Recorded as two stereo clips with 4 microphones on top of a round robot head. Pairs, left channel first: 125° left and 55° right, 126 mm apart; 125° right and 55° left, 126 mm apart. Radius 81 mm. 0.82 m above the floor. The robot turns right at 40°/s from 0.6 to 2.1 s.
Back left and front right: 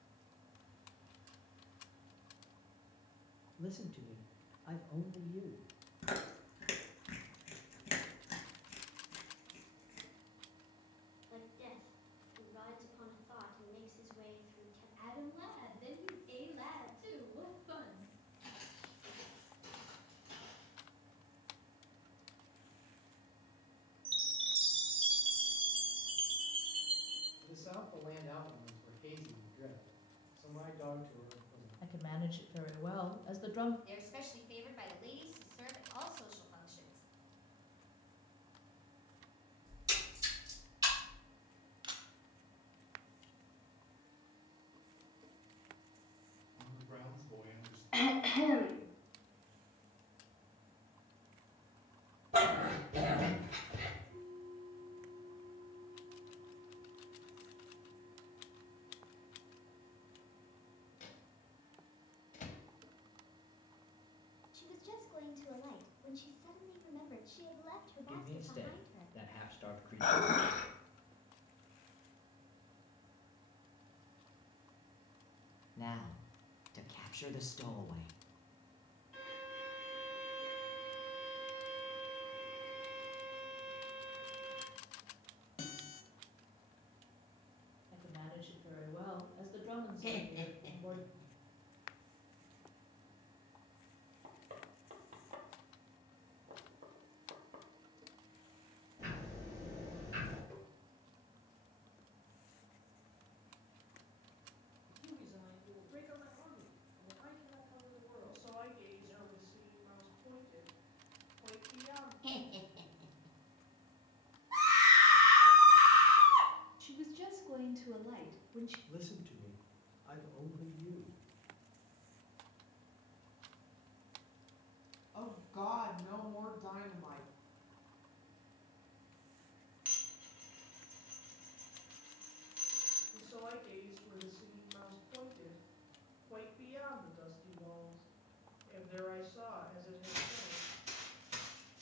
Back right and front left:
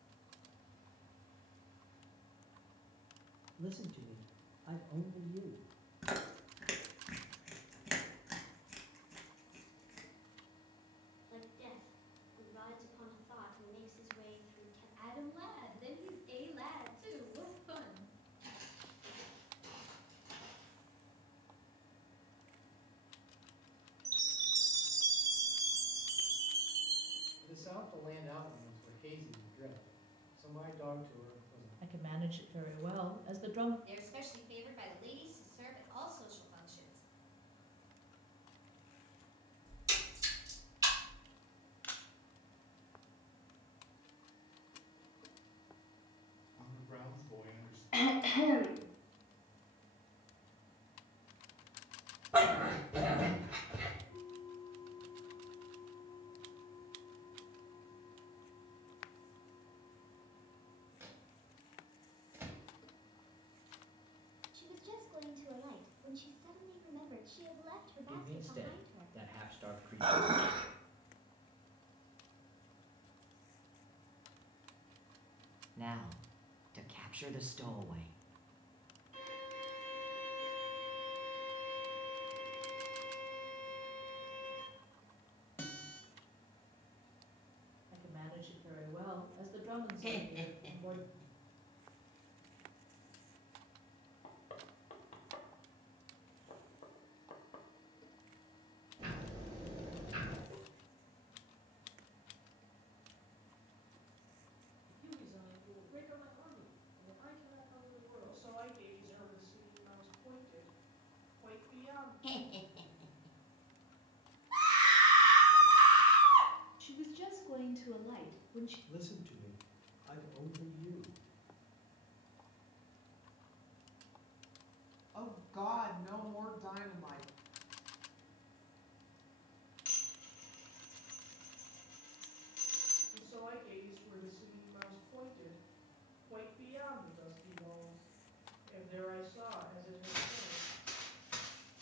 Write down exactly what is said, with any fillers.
Listen to me. I've only you. Like death, who rides upon a thought and makes his way through ten... Adam Ladd. Then he's a lad, too. What fun. To the south, the land outlines were hazy with drift, so my dog tour was a... I can manage it very well, as the drum... They're especially favored by the ladies who serve at all social functions. Farmer Brown's boy understands. She was just going to alight when she suddenly remembered she had left her basket Give me instead, behind her. That half-starved creature. Now, to capture the stowaway. I can manage it very well, as the Drummonds are here. Board... You will break out my army, and if I cannot conquer the world, so I gaze over the city mouse pointed, point beyond. She was just going to alight when she... Listen to me. I've only you. Oh God, no more dynamite. And so I gazed where the city mouse pointed, quite beyond the dusty walls, and there I saw, as it had finished,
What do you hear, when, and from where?
3.6 s a man speaking: 40° left, 0.5 m
6.0 s chewing: 145° left, 0.8 m
11.3 s a woman speaking: 130° right, 2.5 m
15.0 s a woman speaking: 25° right, 1.7 m
18.4 s footsteps: 45° left, 1.3 m; by 20.8 s 15° right, 1.9 m
24.1 s a chime: 10° right, 0.5 m
27.4 s a man speaking: 175° left, 0.9 m
31.8 s a woman speaking: 70° left, 0.6 m
33.9 s a woman speaking: 25° left, 1.5 m
39.7 s a splash: straight ahead, 1.5 m
41.8 s a camera shutter: 60° right, 0.5 m
46.6 s a man speaking: 105° right, 1.7 m
47.9 s throat clearing: 155° right, 0.7 m
52.3 s a dog barking: 20° right, 0.8 m
54.1 s a bell: 150° right, 2.5 m
61.0 s a microwave: 130° left, 0.6 m
64.5 s a woman speaking: 85° left, 0.7 m
68.1 s a man speaking: 105° left, 0.7 m
70.0 s dishes clattering: 100° left, 0.6 m
75.8 s a man speaking: 120° left, 0.6 m
79.1 s a violin: 30° left, 2 m
85.6 s a guitar: 165° left, 0.8 m
87.9 s a woman speaking: 15° right, 1.9 m
90.0 s laughter: 155° left, 0.6 m
94.2 s knocking: 90° right, 0.7 m
99.0 s ticking: 5° left, 2.5 m
100.5 s tapping: 45° left, 1.7 m
104.9 s a man speaking: 30° left, 1.7 m
108.2 s a woman speaking: 20° right, 2.5 m
112.2 s laughter: 95° right, 0.8 m
114.5 s a scream: 5° left, 1.1 m
116.8 s a woman speaking: 115° right, 1.1 m
118.9 s a man speaking: 160° right, 0.9 m
125.1 s a woman speaking: 150° left, 0.9 m
129.8 s dishes clattering: 135° right, 1.1 m
133.1 s a woman speaking: 40° left, 1.9 m
140.0 s crumpling: 45° right, 1.3 m